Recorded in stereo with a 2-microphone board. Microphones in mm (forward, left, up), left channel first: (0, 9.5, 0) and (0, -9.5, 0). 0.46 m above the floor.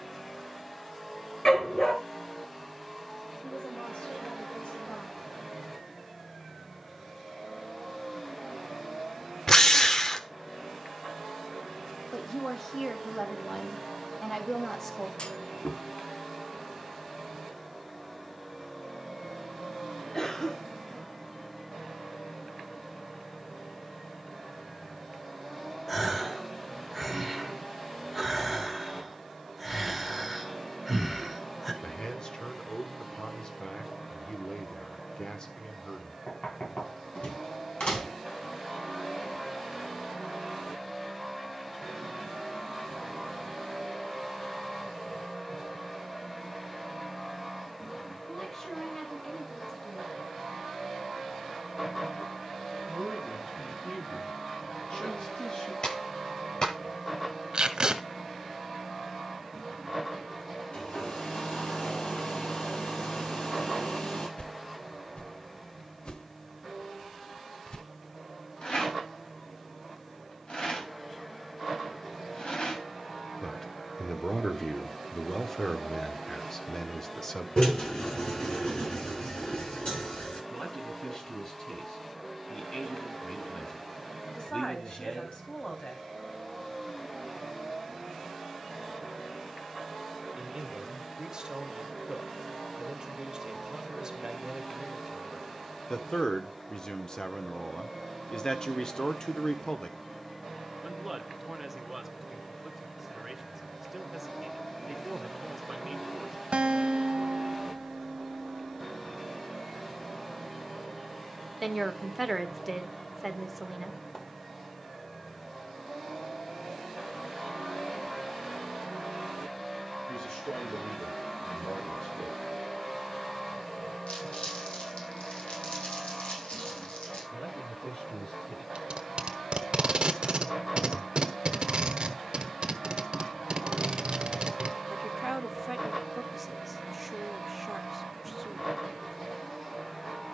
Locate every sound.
1.4 s a dog barking: 30° left (ahead or behind), 2.5 m
3.4 s a woman speaking: 60° left (ahead or behind), 2.0 m
9.5 s a drill: 30° left (ahead or behind), 0.9 m
12.1 s a woman speaking: 20° left (ahead or behind), 2.5 m
15.2 s a clunk: 55° left (ahead or behind), 0.9 m
20.1 s a cough: 20° left (ahead or behind), 0.7 m
25.9 s a gasp: 5° left (ahead or behind), 2.5 m
31.8 s a man speaking: 35° left (ahead or behind), 1.5 m
36.3 s knocking: 70° left (ahead or behind), 3.5 m
48.3 s a woman speaking: 35° left (ahead or behind), 3.5 m
52.9 s a woman speaking: 65° left (ahead or behind), 7.5 m
55.8 s a clap: 45° left (ahead or behind), 8 m
57.5 s tape being pulled: 45° right (ahead or behind), 1.2 m
60.7 s a hair dryer: 75° left (ahead or behind), 5.5 m
64.4 s a whoosh: 50° left (ahead or behind), 1.0 m
68.6 s a rattle: 65° left (ahead or behind), 3.5 m
73.4 s a man speaking: 20° left (ahead or behind), 1.2 m
77.6 s a drill: 65° left (ahead or behind), 8.5 m
80.5 s a man speaking: 35° left (ahead or behind), 5 m
84.3 s a woman speaking: 55° left (ahead or behind), 3.5 m
90.3 s a man speaking: 40° right (ahead or behind), 1.6 m
95.9 s a man speaking: 30° left (ahead or behind), 1.0 m
100.8 s a man speaking: 10° right (ahead or behind), 1.4 m
106.5 s a guitar: 75° right (ahead or behind), 0.7 m
111.6 s a woman speaking: 5° right (ahead or behind), 1.3 m
114.1 s a splash: 35° left (ahead or behind), 3 m
120.1 s a man speaking: 70° left (ahead or behind), 7.5 m
124.1 s crumpling: 85° left, 5 m
127.3 s a man speaking: 40° left (ahead or behind), 8 m
128.8 s tape being pulled: 60° right (ahead or behind), 1.3 m
134.9 s a woman speaking: 5° right (ahead or behind), 0.9 m